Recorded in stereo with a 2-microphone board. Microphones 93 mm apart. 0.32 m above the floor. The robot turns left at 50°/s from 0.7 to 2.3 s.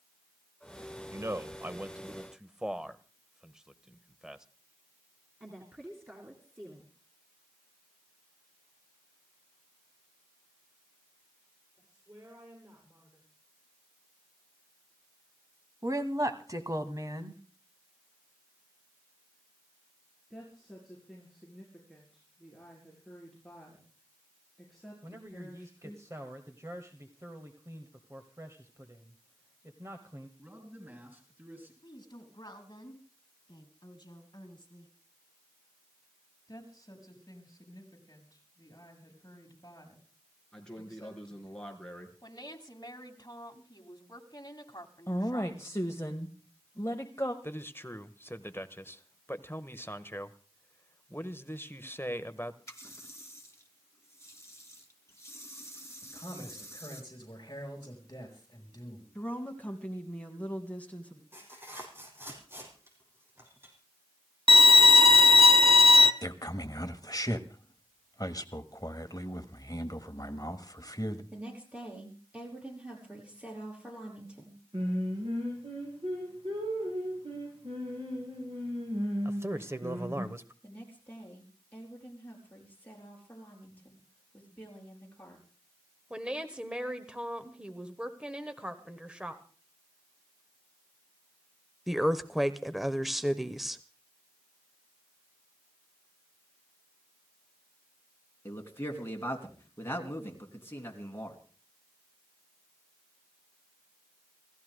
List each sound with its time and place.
1.1 s a man speaking: 30° right (ahead or behind), 0.9 m; by 4.5 s 5° right (ahead or behind), 0.9 m
5.4 s a woman speaking: 30° right (ahead or behind), 3 m
11.8 s a woman speaking: 40° right (ahead or behind), 8 m
15.8 s a woman speaking: 35° right (ahead or behind), 1.8 m
20.3 s a woman speaking: centre (ahead or behind), 6 m
25.0 s a man speaking: 30° right (ahead or behind), 1.6 m
30.4 s a man speaking: 20° right (ahead or behind), 4.5 m
31.8 s a woman speaking: 50° left (ahead or behind), 3.5 m
36.5 s a woman speaking: 40° left (ahead or behind), 6 m
40.5 s a man speaking: 5° left (ahead or behind), 3.5 m
42.2 s a woman speaking: 45° left (ahead or behind), 2 m
45.1 s a woman speaking: 30° left (ahead or behind), 1.3 m
47.4 s a man speaking: 25° left (ahead or behind), 0.9 m
52.7 s a running tap: 30° left (ahead or behind), 2 m
56.0 s a man speaking: 40° left (ahead or behind), 5 m
59.1 s a woman speaking: 15° left (ahead or behind), 3 m
61.3 s tearing paper: 25° right (ahead or behind), 4.5 m
64.5 s a violin: 75° right (ahead or behind), 1.0 m
66.2 s a man speaking: 40° left (ahead or behind), 1.3 m
71.3 s a woman speaking: 15° right (ahead or behind), 7.5 m
74.7 s singing: 70° right (ahead or behind), 9.5 m
79.2 s a man speaking: 25° right (ahead or behind), 1.0 m
80.6 s a woman speaking: 15° left (ahead or behind), 7.5 m
86.1 s a woman speaking: 10° right (ahead or behind), 1.3 m
91.9 s a woman speaking: centre (ahead or behind), 0.8 m
98.5 s a man speaking: 25° left (ahead or behind), 3 m